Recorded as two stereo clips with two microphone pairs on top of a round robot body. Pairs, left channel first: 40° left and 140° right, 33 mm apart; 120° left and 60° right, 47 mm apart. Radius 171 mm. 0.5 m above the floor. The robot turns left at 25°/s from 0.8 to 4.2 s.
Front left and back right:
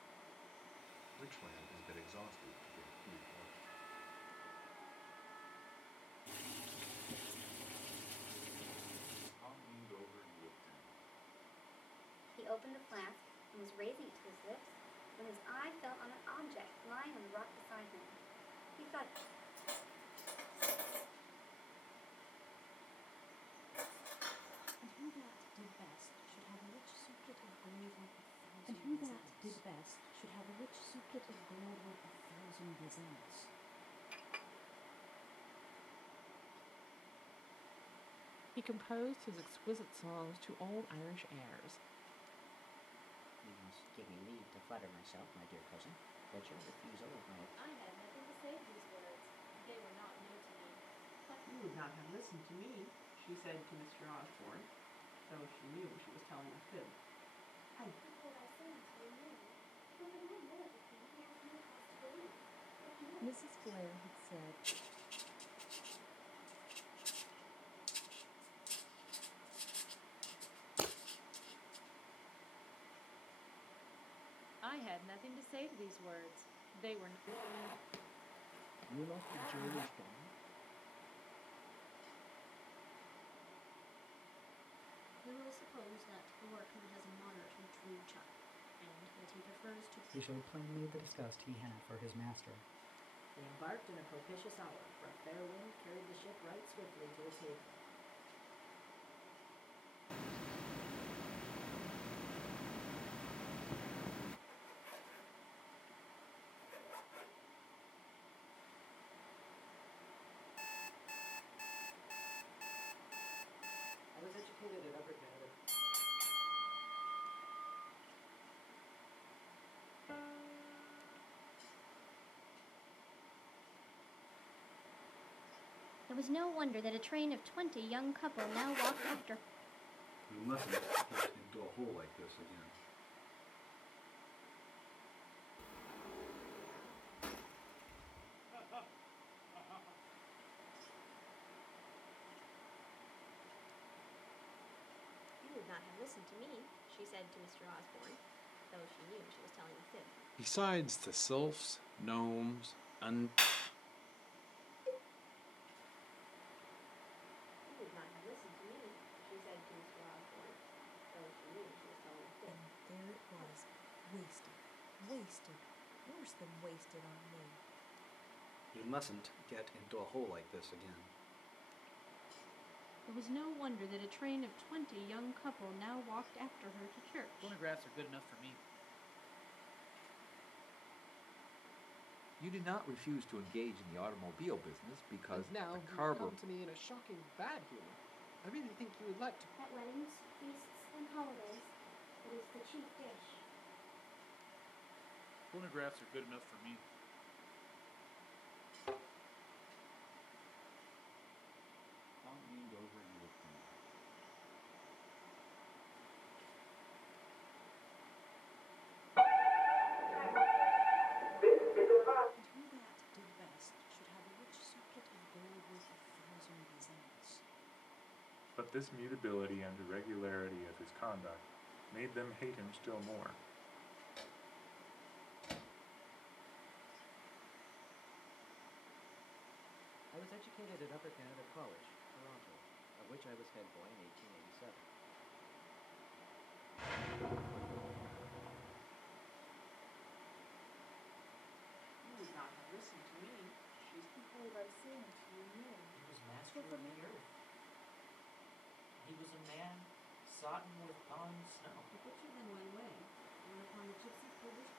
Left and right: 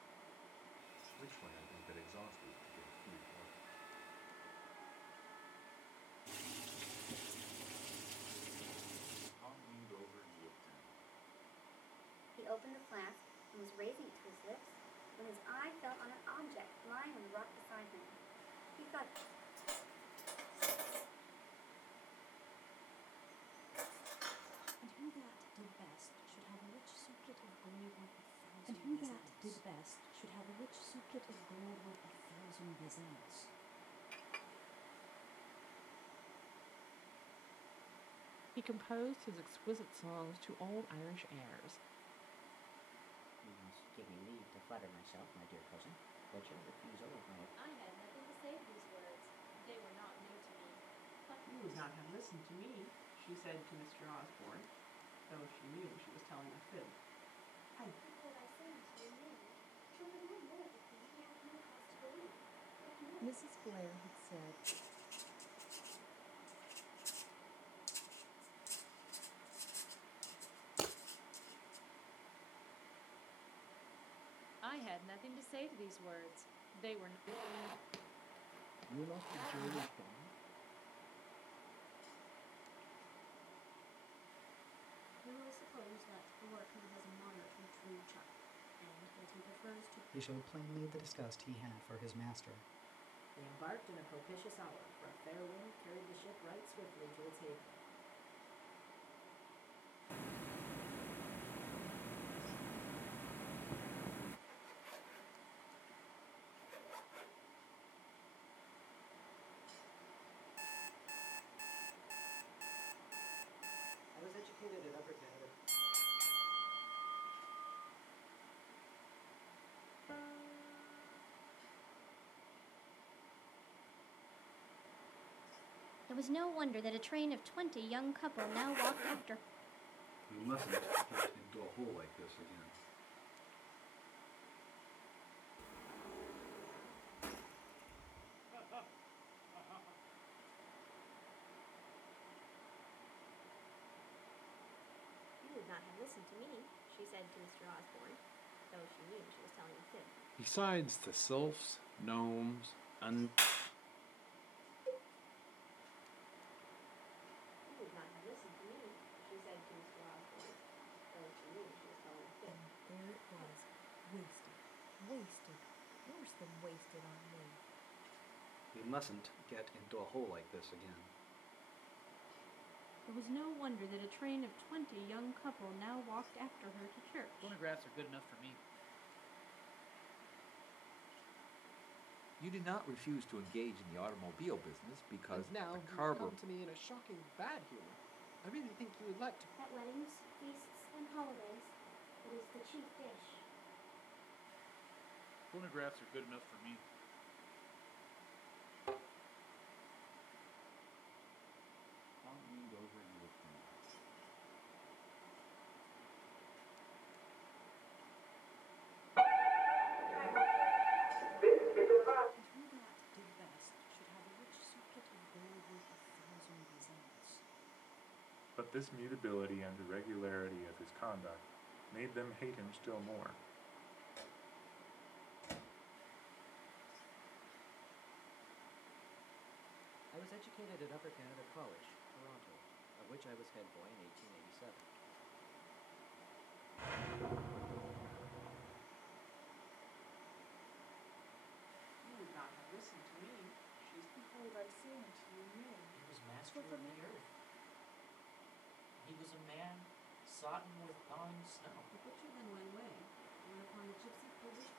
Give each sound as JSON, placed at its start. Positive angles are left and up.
{"t": 1.2, "sound": "a man speaking", "azimuth_deg": 140, "distance_m": 3.5}
{"t": 3.6, "sound": "a trumpet", "azimuth_deg": -5, "distance_m": 2.5}
{"t": 6.3, "sound": "boiling", "azimuth_deg": 50, "distance_m": 6.5}
{"t": 9.4, "sound": "a man speaking", "azimuth_deg": 35, "distance_m": 4.5}
{"t": 12.4, "sound": "a woman speaking", "azimuth_deg": -15, "distance_m": 3.0}
{"t": 19.1, "sound": "a dropped coin", "azimuth_deg": 45, "distance_m": 5.0}
{"t": 24.8, "sound": "a woman speaking", "azimuth_deg": 30, "distance_m": 1.5}
{"t": 28.7, "sound": "a woman speaking", "azimuth_deg": 15, "distance_m": 1.4}
{"t": 34.1, "sound": "a clink", "azimuth_deg": 175, "distance_m": 0.6}
{"t": 38.6, "sound": "a woman speaking", "azimuth_deg": -10, "distance_m": 0.6}
{"t": 43.4, "sound": "a man speaking", "azimuth_deg": 100, "distance_m": 1.2}
{"t": 47.6, "sound": "a woman speaking", "azimuth_deg": 40, "distance_m": 4.5}
{"t": 51.5, "sound": "a woman speaking", "azimuth_deg": 55, "distance_m": 4.5}
{"t": 58.0, "sound": "a woman speaking", "azimuth_deg": 30, "distance_m": 5.5}
{"t": 63.2, "sound": "a woman speaking", "azimuth_deg": 10, "distance_m": 0.8}
{"t": 64.6, "sound": "writing", "azimuth_deg": 95, "distance_m": 0.7}
{"t": 70.8, "sound": "breaking glass", "azimuth_deg": -150, "distance_m": 0.6}
{"t": 74.6, "sound": "a woman speaking", "azimuth_deg": -135, "distance_m": 0.8}
{"t": 77.3, "sound": "a zipper", "azimuth_deg": 15, "distance_m": 0.5}
{"t": 78.9, "sound": "a man speaking", "azimuth_deg": -20, "distance_m": 0.8}
{"t": 85.2, "sound": "a woman speaking", "azimuth_deg": -40, "distance_m": 2.5}
{"t": 90.1, "sound": "a man speaking", "azimuth_deg": -155, "distance_m": 1.0}
{"t": 93.4, "sound": "a man speaking", "azimuth_deg": 75, "distance_m": 2.0}
{"t": 100.1, "sound": "a hiss", "azimuth_deg": 85, "distance_m": 0.6}
{"t": 104.5, "sound": "a zipper", "azimuth_deg": 40, "distance_m": 1.2}
{"t": 110.6, "sound": "an alarm clock", "azimuth_deg": -25, "distance_m": 0.6}
{"t": 114.1, "sound": "a man speaking", "azimuth_deg": 45, "distance_m": 6.5}
{"t": 115.7, "sound": "a bell", "azimuth_deg": 5, "distance_m": 2.5}
{"t": 120.1, "sound": "a piano", "azimuth_deg": 95, "distance_m": 0.9}
{"t": 126.1, "sound": "a woman speaking", "azimuth_deg": -125, "distance_m": 0.7}
{"t": 128.4, "sound": "a zipper", "azimuth_deg": -40, "distance_m": 0.6}
{"t": 130.3, "sound": "a man speaking", "azimuth_deg": 60, "distance_m": 4.5}
{"t": 135.6, "sound": "a sliding door", "azimuth_deg": 75, "distance_m": 0.9}
{"t": 138.5, "sound": "laughter", "azimuth_deg": -10, "distance_m": 2.5}
{"t": 145.4, "sound": "a woman speaking", "azimuth_deg": -40, "distance_m": 1.4}
{"t": 150.4, "sound": "a man speaking", "azimuth_deg": 100, "distance_m": 0.7}
{"t": 153.4, "sound": "a clap", "azimuth_deg": 85, "distance_m": 1.3}
{"t": 154.9, "sound": "a cowbell", "azimuth_deg": 75, "distance_m": 1.6}
{"t": 157.7, "sound": "a woman speaking", "azimuth_deg": 55, "distance_m": 1.8}
{"t": 162.5, "sound": "a woman speaking", "azimuth_deg": -75, "distance_m": 1.1}
{"t": 168.7, "sound": "a man speaking", "azimuth_deg": 90, "distance_m": 1.1}
{"t": 173.1, "sound": "a woman speaking", "azimuth_deg": -85, "distance_m": 1.2}
{"t": 177.4, "sound": "a man speaking", "azimuth_deg": 75, "distance_m": 0.7}
{"t": 182.4, "sound": "a man speaking", "azimuth_deg": -170, "distance_m": 0.8}
{"t": 185.3, "sound": "a man speaking", "azimuth_deg": 65, "distance_m": 1.1}
{"t": 189.6, "sound": "a woman speaking", "azimuth_deg": 30, "distance_m": 1.9}
{"t": 195.5, "sound": "a man speaking", "azimuth_deg": 155, "distance_m": 0.8}
{"t": 198.9, "sound": "a thud", "azimuth_deg": -30, "distance_m": 2.5}
{"t": 202.2, "sound": "a man speaking", "azimuth_deg": -70, "distance_m": 1.1}
{"t": 209.2, "sound": "a fire alarm", "azimuth_deg": 60, "distance_m": 6.5}
{"t": 212.3, "sound": "a woman speaking", "azimuth_deg": -20, "distance_m": 1.5}
{"t": 218.6, "sound": "a man speaking", "azimuth_deg": -5, "distance_m": 1.4}
{"t": 224.2, "sound": "a microwave", "azimuth_deg": 100, "distance_m": 1.0}
{"t": 230.1, "sound": "a man speaking", "azimuth_deg": 30, "distance_m": 0.9}
{"t": 236.8, "sound": "a whoosh", "azimuth_deg": -30, "distance_m": 2.0}
{"t": 242.0, "sound": "a woman speaking", "azimuth_deg": 10, "distance_m": 3.5}
{"t": 244.2, "sound": "a woman speaking", "azimuth_deg": 35, "distance_m": 1.8}
{"t": 245.9, "sound": "a man speaking", "azimuth_deg": 30, "distance_m": 5.5}
{"t": 251.9, "sound": "a woman speaking", "azimuth_deg": 55, "distance_m": 6.5}